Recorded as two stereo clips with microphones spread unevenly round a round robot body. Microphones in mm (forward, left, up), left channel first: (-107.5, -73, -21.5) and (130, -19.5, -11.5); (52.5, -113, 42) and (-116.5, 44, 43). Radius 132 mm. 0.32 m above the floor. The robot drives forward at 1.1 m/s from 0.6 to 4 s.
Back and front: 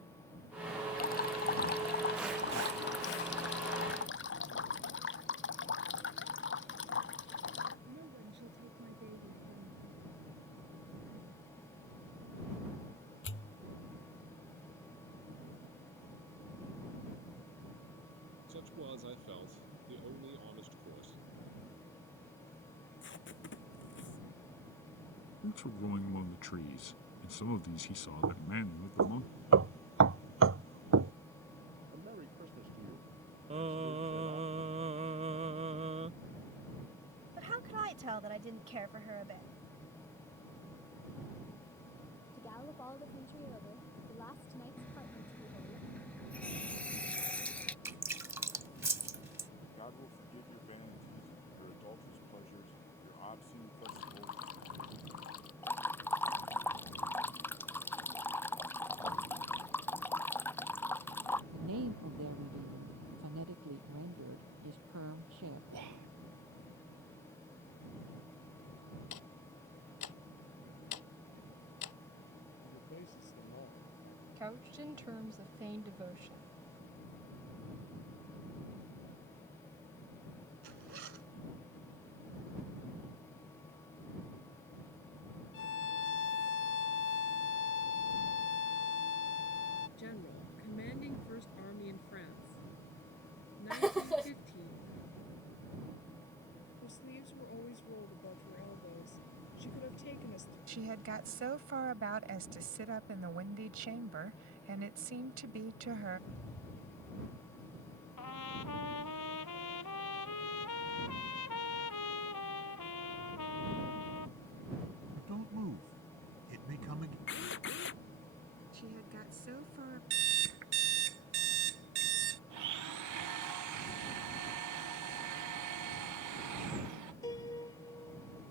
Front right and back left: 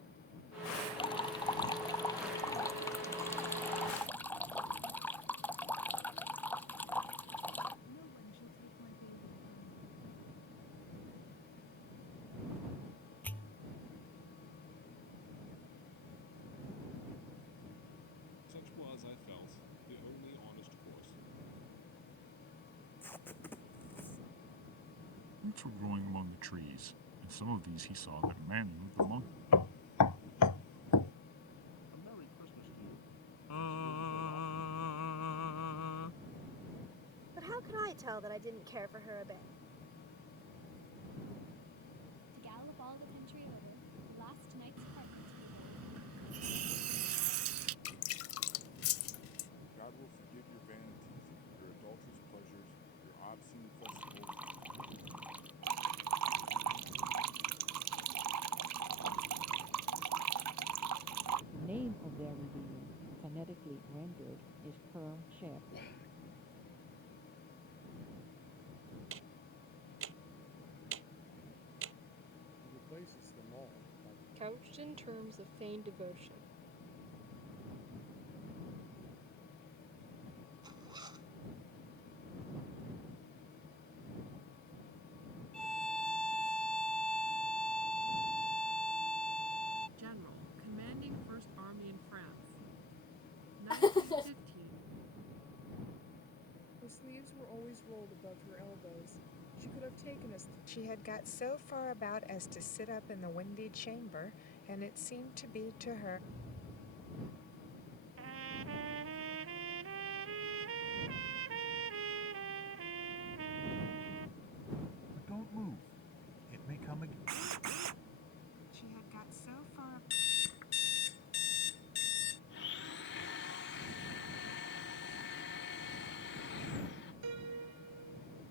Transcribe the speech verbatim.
Such was, I felt, the only honest course. Roots were growing among the trees. In some of these he saw that man with the monkey. A Merry Christmas to you. Uh... But how could I tell that I didn't care for her a bit? To gallop all the country over, the last night's present to be God will forgive your vanities, your adulterous pleasures, your obscene festivals. The name of their Redeemer, phonetically rendered, is Per-Sher. Replaces them all. Couched in terms of feigned devotion. Her sleeves were always rolled above her elbows. She could have taken us. She had got so far about as to sit up in the windy chamber, and it seemed to be to her. But don't move. It may come again. She had got so far.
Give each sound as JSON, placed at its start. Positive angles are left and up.
{"t": 1.0, "sound": "dripping", "azimuth_deg": -110}
{"t": 7.9, "sound": "a woman speaking", "azimuth_deg": -30}
{"t": 13.2, "sound": "a pop", "azimuth_deg": -125}
{"t": 18.5, "sound": "a man speaking", "azimuth_deg": -25}
{"t": 23.0, "sound": "tape being pulled", "azimuth_deg": -125}
{"t": 25.4, "sound": "a man speaking", "azimuth_deg": 150}
{"t": 28.2, "sound": "knocking", "azimuth_deg": -20}
{"t": 31.9, "sound": "a man speaking", "azimuth_deg": -45}
{"t": 33.5, "sound": "singing", "azimuth_deg": -50}
{"t": 37.4, "sound": "a woman speaking", "azimuth_deg": 70}
{"t": 42.3, "sound": "a woman speaking", "azimuth_deg": 110}
{"t": 44.8, "sound": "a running tap", "azimuth_deg": 105}
{"t": 47.9, "sound": "dripping", "azimuth_deg": -70}
{"t": 49.8, "sound": "a man speaking", "azimuth_deg": -100}
{"t": 53.8, "sound": "dripping", "azimuth_deg": -140}
{"t": 55.6, "sound": "dripping", "azimuth_deg": 110}
{"t": 61.5, "sound": "a woman speaking", "azimuth_deg": 55}
{"t": 65.7, "sound": "whispering", "azimuth_deg": 10}
{"t": 69.1, "sound": "ticking", "azimuth_deg": 170}
{"t": 72.6, "sound": "a man speaking", "azimuth_deg": -125}
{"t": 74.4, "sound": "a woman speaking", "azimuth_deg": 85}
{"t": 80.6, "sound": "a zipper", "azimuth_deg": 65}
{"t": 85.5, "sound": "a violin", "azimuth_deg": -130}
{"t": 90.0, "sound": "a woman speaking", "azimuth_deg": 140}
{"t": 93.7, "sound": "laughter", "azimuth_deg": -75}
{"t": 96.8, "sound": "a woman speaking", "azimuth_deg": -120}
{"t": 100.7, "sound": "a woman speaking", "azimuth_deg": 0}
{"t": 106.3, "sound": "an explosion", "azimuth_deg": -150}
{"t": 108.2, "sound": "a trumpet", "azimuth_deg": 165}
{"t": 115.2, "sound": "a man speaking", "azimuth_deg": 40}
{"t": 117.3, "sound": "a drill", "azimuth_deg": 140}
{"t": 118.7, "sound": "a woman speaking", "azimuth_deg": -40}
{"t": 120.1, "sound": "an alarm clock", "azimuth_deg": -15}
{"t": 122.5, "sound": "a blender", "azimuth_deg": 5}
{"t": 127.2, "sound": "a piano", "azimuth_deg": 115}